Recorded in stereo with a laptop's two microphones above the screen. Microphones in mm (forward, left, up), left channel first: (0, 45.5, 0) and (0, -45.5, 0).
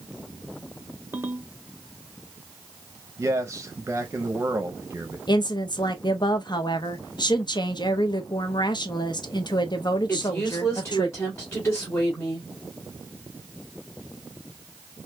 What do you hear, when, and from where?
1.1 s a ringtone: 25° right (ahead or behind), 1.5 m
3.2 s a man speaking: 30° right (ahead or behind), 0.6 m
5.3 s a woman speaking: 50° left (ahead or behind), 0.7 m
10.1 s a woman speaking: 30° left (ahead or behind), 2.5 m